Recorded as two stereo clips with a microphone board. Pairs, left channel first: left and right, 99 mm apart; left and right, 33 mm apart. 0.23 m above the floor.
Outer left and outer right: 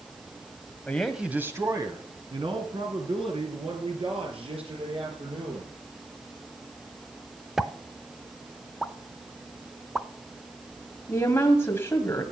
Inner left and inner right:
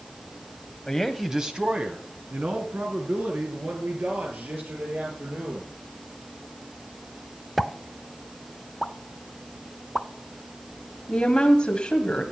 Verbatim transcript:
a Yankee destroyer. In all probability, the one we dodged yesterday afternoon. The amount of sugar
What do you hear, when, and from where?
0.9 s a woman speaking: 15° left (ahead or behind), 1.0 m; by 5.7 s 70° right (ahead or behind), 5.5 m
7.6 s a pop: 5° right (ahead or behind), 0.5 m
11.1 s a woman speaking: 25° left (ahead or behind), 1.4 m